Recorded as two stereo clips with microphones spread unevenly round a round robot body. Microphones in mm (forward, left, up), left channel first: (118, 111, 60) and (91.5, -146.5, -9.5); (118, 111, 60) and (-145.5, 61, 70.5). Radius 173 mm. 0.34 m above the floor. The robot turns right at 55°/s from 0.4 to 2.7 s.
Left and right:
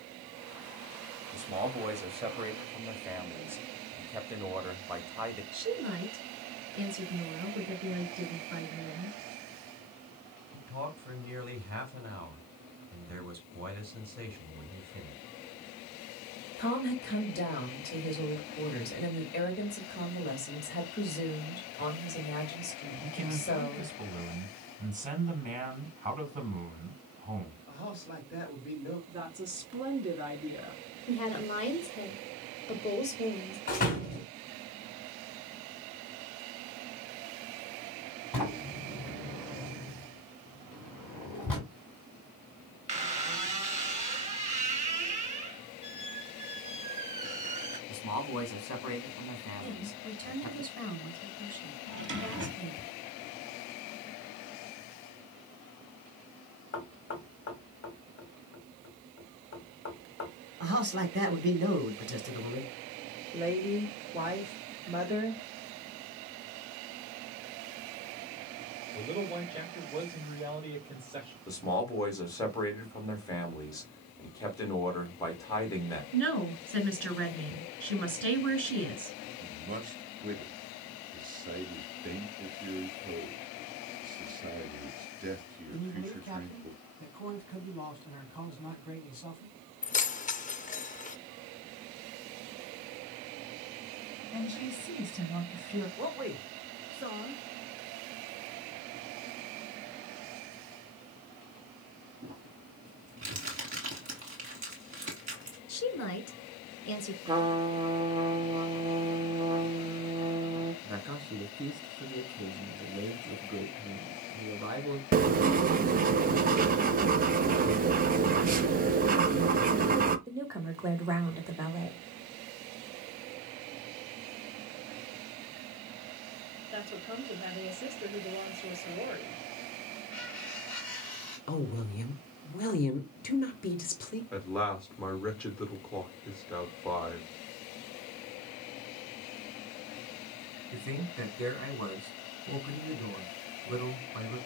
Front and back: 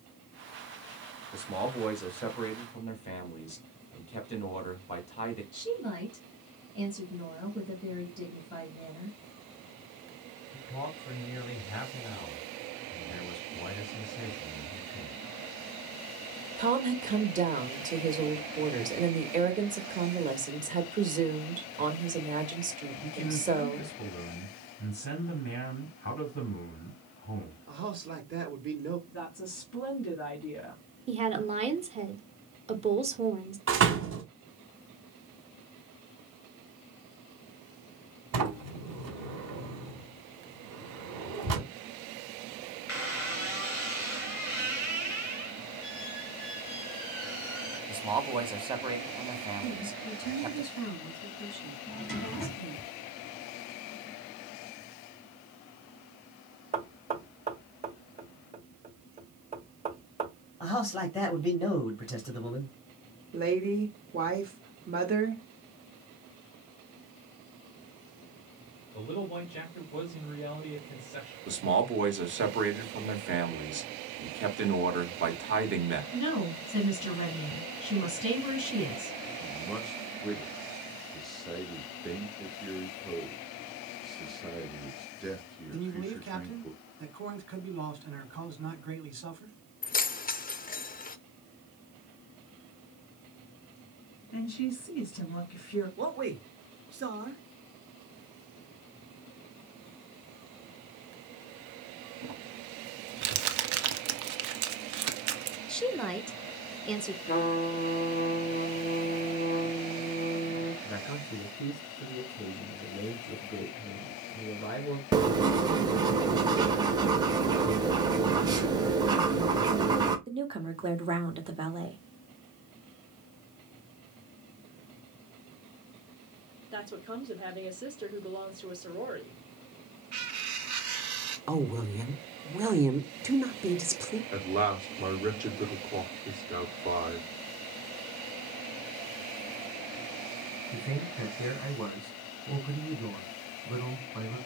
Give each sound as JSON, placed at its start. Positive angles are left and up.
{"t": 1.3, "sound": "a man speaking", "azimuth_deg": -115, "distance_m": 1.6}
{"t": 5.5, "sound": "a woman speaking", "azimuth_deg": -65, "distance_m": 3.0}
{"t": 10.5, "sound": "a man speaking", "azimuth_deg": -55, "distance_m": 3.5}
{"t": 16.6, "sound": "a woman speaking", "azimuth_deg": 140, "distance_m": 1.6}
{"t": 23.0, "sound": "a man speaking", "azimuth_deg": -45, "distance_m": 3.5}
{"t": 27.7, "sound": "a man speaking", "azimuth_deg": 150, "distance_m": 1.6}
{"t": 29.1, "sound": "a woman speaking", "azimuth_deg": -35, "distance_m": 3.0}
{"t": 31.1, "sound": "a woman speaking", "azimuth_deg": 150, "distance_m": 1.3}
{"t": 33.7, "sound": "a door slam", "azimuth_deg": 155, "distance_m": 1.5}
{"t": 38.3, "sound": "a sliding door", "azimuth_deg": 180, "distance_m": 1.9}
{"t": 42.9, "sound": "a squeak", "azimuth_deg": -35, "distance_m": 3.0}
{"t": 47.9, "sound": "a man speaking", "azimuth_deg": 120, "distance_m": 1.5}
{"t": 49.6, "sound": "a woman speaking", "azimuth_deg": -45, "distance_m": 3.0}
{"t": 51.9, "sound": "a drawer", "azimuth_deg": -55, "distance_m": 3.0}
{"t": 56.7, "sound": "knocking", "azimuth_deg": 135, "distance_m": 1.5}
{"t": 60.6, "sound": "a man speaking", "azimuth_deg": -60, "distance_m": 2.5}
{"t": 63.3, "sound": "a woman speaking", "azimuth_deg": -140, "distance_m": 1.0}
{"t": 68.9, "sound": "a man speaking", "azimuth_deg": -45, "distance_m": 1.9}
{"t": 71.5, "sound": "a man speaking", "azimuth_deg": 175, "distance_m": 1.3}
{"t": 76.1, "sound": "a woman speaking", "azimuth_deg": -60, "distance_m": 3.5}
{"t": 79.4, "sound": "a man speaking", "azimuth_deg": -75, "distance_m": 1.3}
{"t": 85.7, "sound": "a man speaking", "azimuth_deg": 155, "distance_m": 1.9}
{"t": 89.8, "sound": "keys jangling", "azimuth_deg": 20, "distance_m": 0.6}
{"t": 94.3, "sound": "a woman speaking", "azimuth_deg": -45, "distance_m": 3.0}
{"t": 96.0, "sound": "a man speaking", "azimuth_deg": -155, "distance_m": 1.4}
{"t": 102.2, "sound": "crumpling", "azimuth_deg": -165, "distance_m": 0.8}
{"t": 105.7, "sound": "a woman speaking", "azimuth_deg": 95, "distance_m": 1.2}
{"t": 107.2, "sound": "a trumpet", "azimuth_deg": -40, "distance_m": 0.8}
{"t": 110.8, "sound": "a man speaking", "azimuth_deg": -30, "distance_m": 2.5}
{"t": 115.1, "sound": "writing", "azimuth_deg": -95, "distance_m": 0.6}
{"t": 120.3, "sound": "a woman speaking", "azimuth_deg": -115, "distance_m": 1.1}
{"t": 126.7, "sound": "a woman speaking", "azimuth_deg": -105, "distance_m": 1.4}
{"t": 130.1, "sound": "cutlery clinking", "azimuth_deg": 175, "distance_m": 1.4}
{"t": 131.5, "sound": "a woman speaking", "azimuth_deg": 120, "distance_m": 0.9}
{"t": 134.3, "sound": "a man speaking", "azimuth_deg": -160, "distance_m": 1.6}
{"t": 140.7, "sound": "a man speaking", "azimuth_deg": -65, "distance_m": 2.5}